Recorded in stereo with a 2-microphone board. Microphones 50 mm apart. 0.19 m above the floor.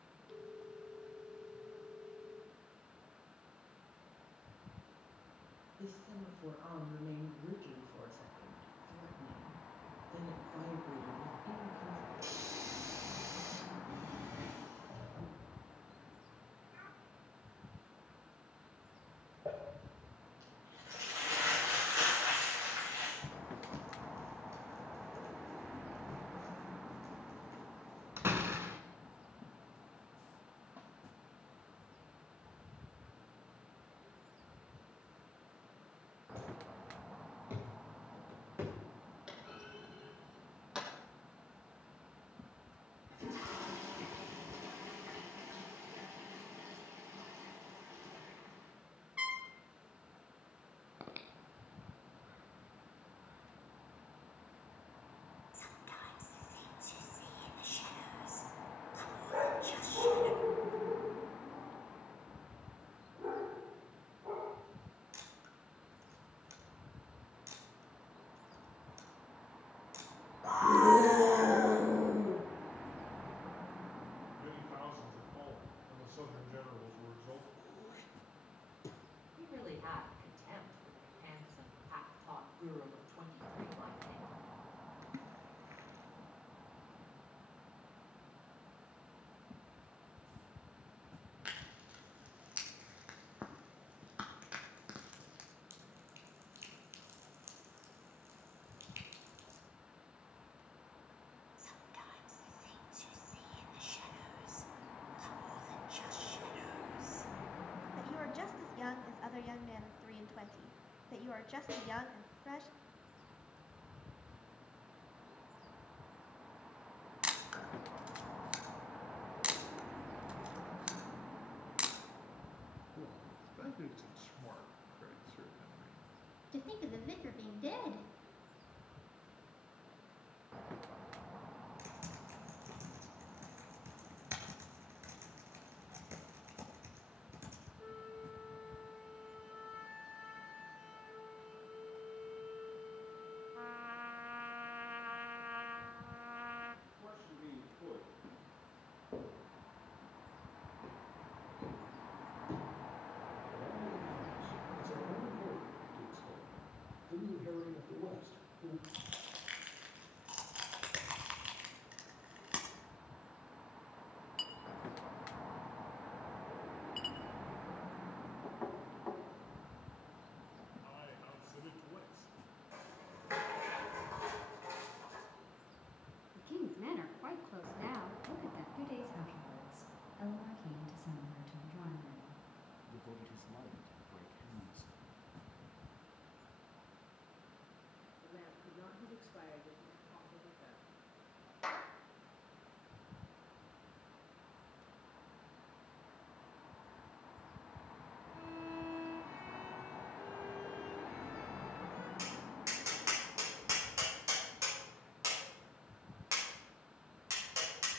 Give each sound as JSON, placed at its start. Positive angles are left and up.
{"t": 0.3, "sound": "a phone ringing", "side_deg": -5, "distance_m": 2.0}
{"t": 5.8, "sound": "a woman speaking", "side_deg": -55, "distance_m": 6.0}
{"t": 12.1, "sound": "a hiss", "side_deg": -75, "distance_m": 2.0}
{"t": 13.7, "sound": "a drawer", "side_deg": -85, "distance_m": 8.0}
{"t": 16.7, "sound": "a child speaking", "side_deg": -50, "distance_m": 9.5}
{"t": 19.4, "sound": "crumpling", "side_deg": -90, "distance_m": 6.5}
{"t": 23.2, "sound": "footsteps", "side_deg": -30, "distance_m": 1.2}
{"t": 28.2, "sound": "a door slam", "side_deg": -50, "distance_m": 1.4}
{"t": 30.7, "sound": "a splash", "side_deg": -35, "distance_m": 3.0}
{"t": 36.3, "sound": "footsteps", "side_deg": -50, "distance_m": 7.0}
{"t": 39.3, "sound": "a clunk", "side_deg": -15, "distance_m": 3.5}
{"t": 43.1, "sound": "a toilet flushing", "side_deg": -70, "distance_m": 4.5}
{"t": 49.2, "sound": "a trumpet", "side_deg": -25, "distance_m": 1.1}
{"t": 51.0, "sound": "breathing", "side_deg": -45, "distance_m": 1.2}
{"t": 55.5, "sound": "whispering", "side_deg": 50, "distance_m": 2.5}
{"t": 59.3, "sound": "a dog barking", "side_deg": -50, "distance_m": 7.5}
{"t": 65.1, "sound": "a camera shutter", "side_deg": -65, "distance_m": 2.0}
{"t": 70.4, "sound": "a scream", "side_deg": -60, "distance_m": 3.5}
{"t": 74.4, "sound": "a man speaking", "side_deg": -50, "distance_m": 6.5}
{"t": 77.6, "sound": "throat clearing", "side_deg": 80, "distance_m": 1.5}
{"t": 79.4, "sound": "a woman speaking", "side_deg": -80, "distance_m": 8.0}
{"t": 85.0, "sound": "a splash", "side_deg": -65, "distance_m": 0.8}
{"t": 91.5, "sound": "tearing paper", "side_deg": -25, "distance_m": 2.5}
{"t": 95.7, "sound": "dripping", "side_deg": -60, "distance_m": 2.5}
{"t": 101.6, "sound": "whispering", "side_deg": -20, "distance_m": 1.5}
{"t": 108.0, "sound": "a woman speaking", "side_deg": 10, "distance_m": 1.1}
{"t": 111.7, "sound": "a snare drum", "side_deg": -30, "distance_m": 4.0}
{"t": 117.2, "sound": "a camera shutter", "side_deg": -20, "distance_m": 1.1}
{"t": 123.0, "sound": "a man speaking", "side_deg": 15, "distance_m": 2.0}
{"t": 126.5, "sound": "a woman speaking", "side_deg": 25, "distance_m": 2.5}
{"t": 131.8, "sound": "typing on a keyboard", "side_deg": -55, "distance_m": 2.0}
{"t": 137.8, "sound": "a flute", "side_deg": -20, "distance_m": 2.5}
{"t": 143.6, "sound": "a trumpet", "side_deg": -40, "distance_m": 0.5}
{"t": 146.8, "sound": "a man speaking", "side_deg": -65, "distance_m": 9.0}
{"t": 148.2, "sound": "footsteps", "side_deg": -60, "distance_m": 7.5}
{"t": 153.5, "sound": "a man speaking", "side_deg": -50, "distance_m": 7.5}
{"t": 158.8, "sound": "crushing", "side_deg": -25, "distance_m": 2.0}
{"t": 164.4, "sound": "a clink", "side_deg": 5, "distance_m": 0.8}
{"t": 168.4, "sound": "knocking", "side_deg": 15, "distance_m": 1.2}
{"t": 170.8, "sound": "a man speaking", "side_deg": 55, "distance_m": 2.0}
{"t": 172.7, "sound": "a rattle", "side_deg": -60, "distance_m": 3.5}
{"t": 176.3, "sound": "a woman speaking", "side_deg": -40, "distance_m": 1.8}
{"t": 178.8, "sound": "a woman speaking", "side_deg": 0, "distance_m": 3.5}
{"t": 182.9, "sound": "a man speaking", "side_deg": 30, "distance_m": 1.4}
{"t": 188.2, "sound": "a woman speaking", "side_deg": 25, "distance_m": 3.0}
{"t": 191.6, "sound": "a clap", "side_deg": 10, "distance_m": 4.0}
{"t": 198.3, "sound": "a violin", "side_deg": -55, "distance_m": 3.0}
{"t": 202.2, "sound": "tapping", "side_deg": -80, "distance_m": 7.0}